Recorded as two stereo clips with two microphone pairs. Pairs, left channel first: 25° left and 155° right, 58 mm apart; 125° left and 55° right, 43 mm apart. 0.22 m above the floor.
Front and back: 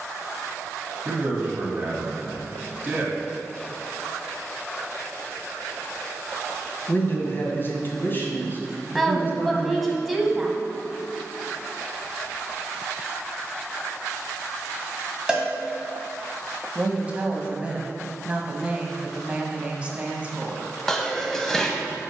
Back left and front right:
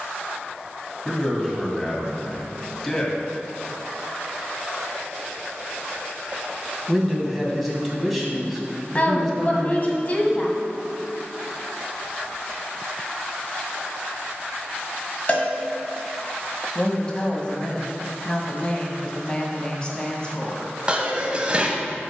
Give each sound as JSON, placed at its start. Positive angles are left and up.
{"t": 1.1, "sound": "a man speaking", "azimuth_deg": -175, "distance_m": 1.7}
{"t": 6.9, "sound": "a man speaking", "azimuth_deg": 30, "distance_m": 1.5}
{"t": 8.9, "sound": "a woman speaking", "azimuth_deg": 115, "distance_m": 1.3}
{"t": 15.3, "sound": "a cowbell", "azimuth_deg": 135, "distance_m": 1.5}
{"t": 16.8, "sound": "a woman speaking", "azimuth_deg": 160, "distance_m": 1.2}
{"t": 20.9, "sound": "dishes clattering", "azimuth_deg": -40, "distance_m": 0.8}